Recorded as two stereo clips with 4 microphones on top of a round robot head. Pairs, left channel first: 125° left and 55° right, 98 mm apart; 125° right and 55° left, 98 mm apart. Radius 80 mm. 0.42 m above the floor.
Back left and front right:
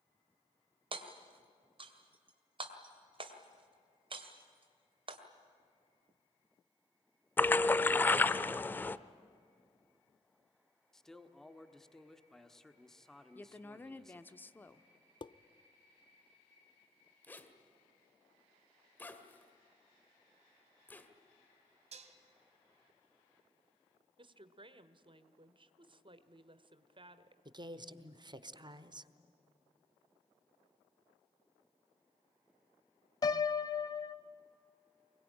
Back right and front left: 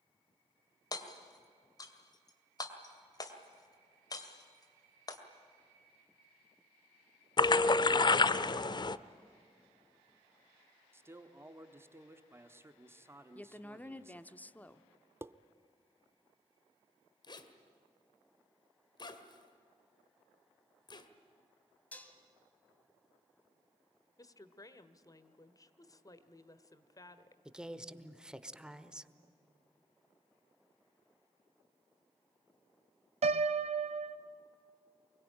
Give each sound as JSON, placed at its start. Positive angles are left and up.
{"t": 0.9, "sound": "hammering", "azimuth_deg": -80, "distance_m": 2.0}
{"t": 7.4, "sound": "a splash", "azimuth_deg": -165, "distance_m": 0.7}
{"t": 10.9, "sound": "a man speaking", "azimuth_deg": 45, "distance_m": 1.4}
{"t": 13.3, "sound": "a woman speaking", "azimuth_deg": 175, "distance_m": 0.9}
{"t": 15.2, "sound": "dishes clattering", "azimuth_deg": 110, "distance_m": 0.6}
{"t": 17.2, "sound": "a zipper", "azimuth_deg": -165, "distance_m": 1.9}
{"t": 21.9, "sound": "dishes clattering", "azimuth_deg": -50, "distance_m": 2.0}
{"t": 24.2, "sound": "a woman speaking", "azimuth_deg": -75, "distance_m": 1.5}
{"t": 27.4, "sound": "a woman speaking", "azimuth_deg": -25, "distance_m": 1.3}
{"t": 33.2, "sound": "a piano", "azimuth_deg": 75, "distance_m": 0.9}